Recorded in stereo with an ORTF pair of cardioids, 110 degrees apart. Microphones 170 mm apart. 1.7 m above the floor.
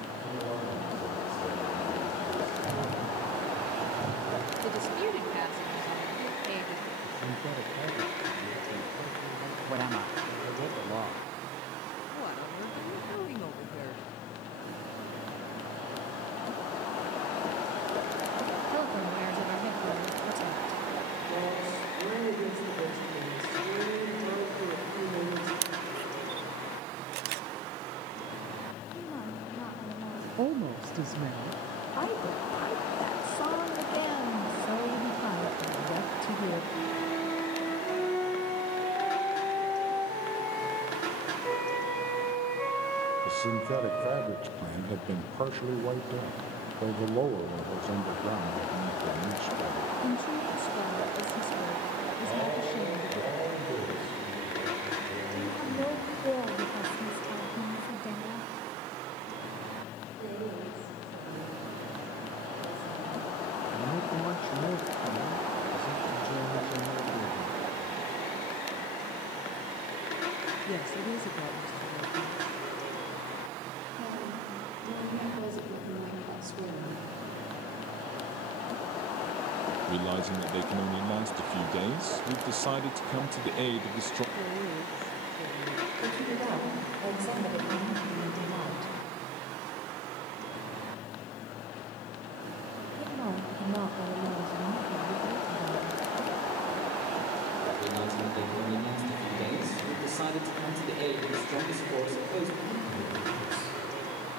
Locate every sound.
0.2 s a man speaking: 5° left, 8.5 m
2.6 s a crack: 30° right, 6 m
4.6 s a woman speaking: 55° right, 2.5 m
7.0 s a man speaking: 65° right, 1.3 m
9.7 s a man speaking: 25° right, 0.5 m
12.1 s a woman speaking: 50° left, 0.7 m
18.7 s a woman speaking: 50° right, 1.7 m
21.2 s a woman speaking: 50° right, 4.5 m
25.6 s a camera shutter: 65° right, 0.6 m
28.9 s a woman speaking: 15° left, 4 m
30.4 s a woman speaking: 50° right, 0.5 m
31.9 s a woman speaking: 25° left, 1.8 m
36.7 s a flute: 5° left, 8 m
43.2 s a man speaking: 35° right, 1.8 m
50.0 s a woman speaking: 30° left, 1.0 m
52.2 s a man speaking: 30° right, 6 m
55.4 s a woman speaking: 10° left, 2.5 m
60.2 s a woman speaking: 50° right, 5.5 m
63.7 s a man speaking: 30° left, 1.6 m
70.7 s a woman speaking: 30° left, 0.6 m
74.0 s a woman speaking: 50° right, 5 m
79.9 s a man speaking: 35° right, 0.7 m
84.3 s a woman speaking: 35° right, 0.7 m
86.0 s a woman speaking: 25° right, 6.5 m
93.0 s a woman speaking: 25° right, 2.5 m
97.8 s a man speaking: 40° right, 6.5 m
102.7 s a man speaking: 50° left, 6.5 m